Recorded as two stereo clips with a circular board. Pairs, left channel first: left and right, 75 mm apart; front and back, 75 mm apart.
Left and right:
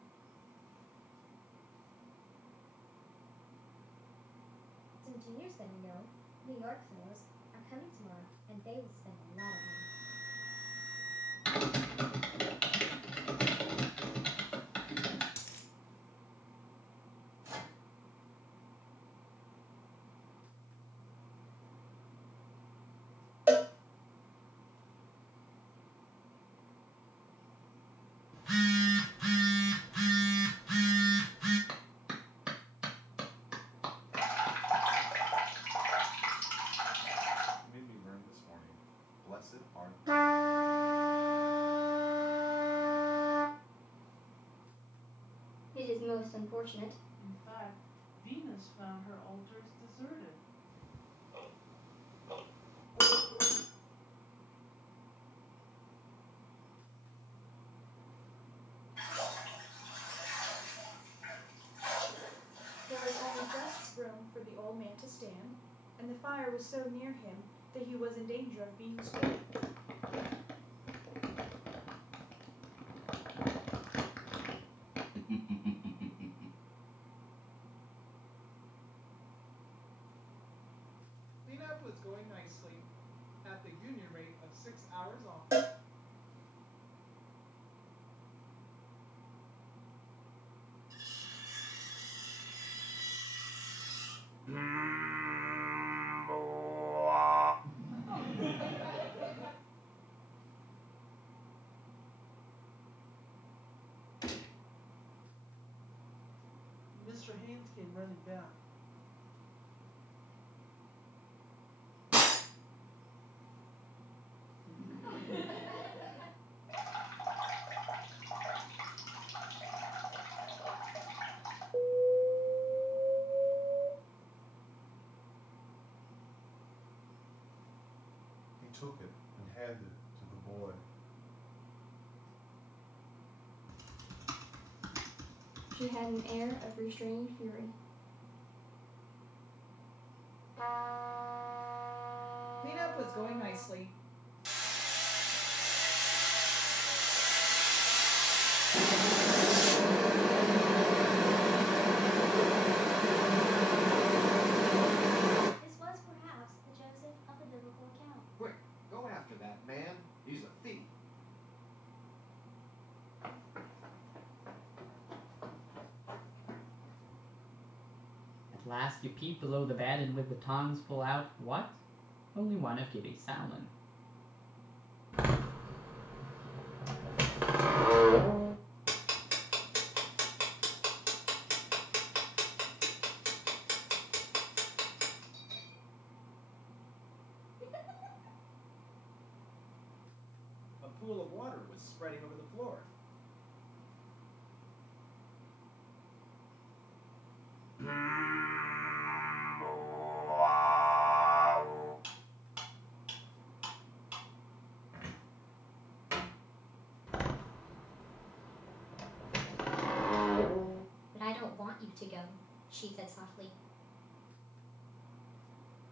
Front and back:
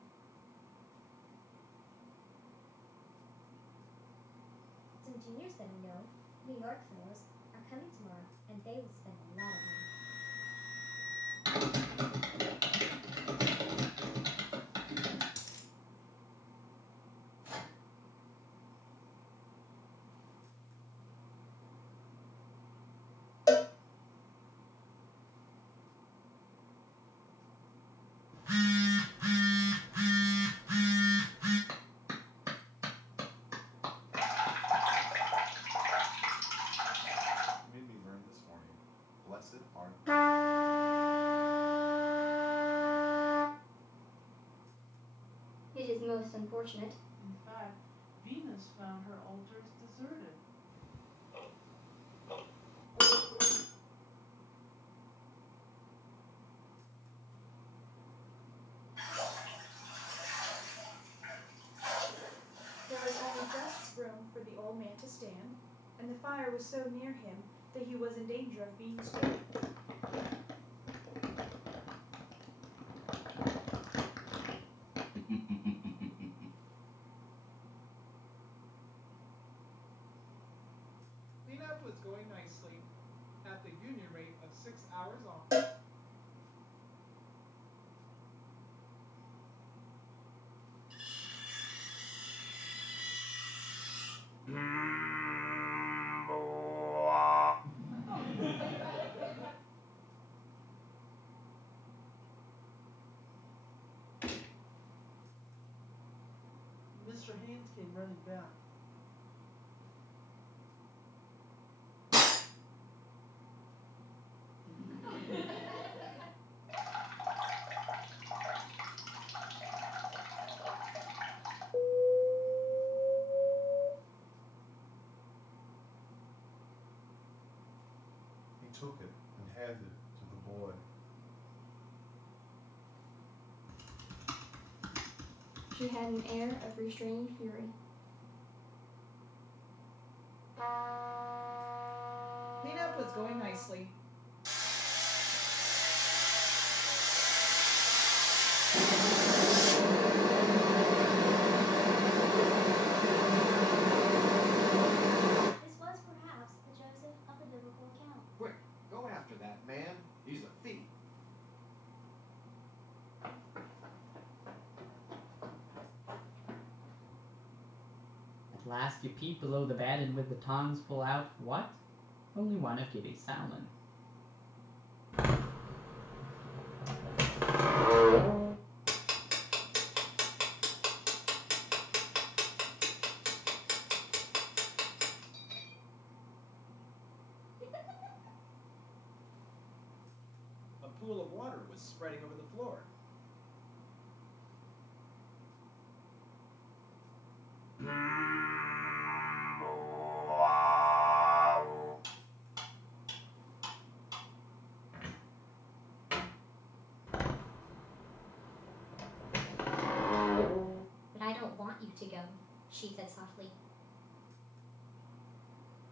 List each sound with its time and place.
5.0 s a woman speaking: 50° right, 1.2 m
9.4 s a flute: 130° right, 0.6 m
11.4 s typing on a keyboard: 165° left, 0.6 m
15.4 s a dropped coin: 35° left, 0.8 m
17.4 s a microwave: 125° right, 1.4 m
23.5 s a cowbell: 25° right, 0.6 m
28.3 s a phone buzzing: 175° left, 1.1 m
31.7 s a clap: 165° right, 1.2 m
34.1 s dripping: 145° left, 1.8 m
37.6 s a man speaking: 150° left, 1.7 m
40.1 s a trumpet: 75° right, 1.0 m
45.7 s a woman speaking: 130° left, 1.5 m
47.2 s a woman speaking: 135° left, 1.5 m
50.7 s ticking: 50° right, 0.5 m
53.0 s breaking glass: 60° left, 0.7 m
59.0 s a splash: 165° left, 1.7 m
62.9 s a woman speaking: 150° right, 1.2 m
69.0 s crumpling: 25° left, 0.8 m
75.2 s laughter: 150° right, 1.9 m
81.5 s a woman speaking: 135° right, 1.1 m
85.5 s a cowbell: 140° right, 0.9 m
90.9 s cutlery clinking: 110° right, 0.6 m
94.5 s singing: 55° right, 0.5 m
97.6 s laughter: 150° right, 1.7 m
104.2 s a gunshot: 65° left, 0.7 m
107.0 s a woman speaking: 5° left, 1.0 m
112.1 s breaking glass: 160° right, 2.0 m
114.7 s laughter: 75° left, 0.9 m
116.7 s dripping: 90° left, 1.3 m
121.7 s an alarm: 50° right, 0.8 m
128.6 s a man speaking: 155° left, 1.8 m
133.7 s typing on a keyboard: 130° right, 0.8 m
135.7 s a woman speaking: 120° right, 0.9 m
140.6 s a trumpet: 135° left, 1.1 m
142.6 s a woman speaking: 95° left, 0.9 m
144.4 s hammering: 175° right, 1.0 m
148.7 s boiling: 170° right, 0.7 m
155.6 s a woman speaking: 170° right, 1.8 m
158.4 s a man speaking: 150° left, 1.2 m
163.2 s footsteps: 150° right, 1.6 m; by 167.2 s 85° left, 0.7 m
168.5 s a man speaking: 165° right, 2.0 m
175.1 s a door slam: 140° right, 0.7 m
178.9 s ticking: 115° right, 1.4 m
185.3 s a bell: 70° right, 1.0 m
187.6 s a giggle: 140° right, 2.0 m
190.8 s a man speaking: 80° left, 0.9 m
197.8 s singing: 45° left, 0.8 m
202.0 s cutlery clinking: 160° right, 1.9 m
204.9 s a cupboard door: 125° right, 1.1 m
207.1 s a door slam: 30° left, 0.6 m
211.1 s a woman speaking: 150° left, 1.0 m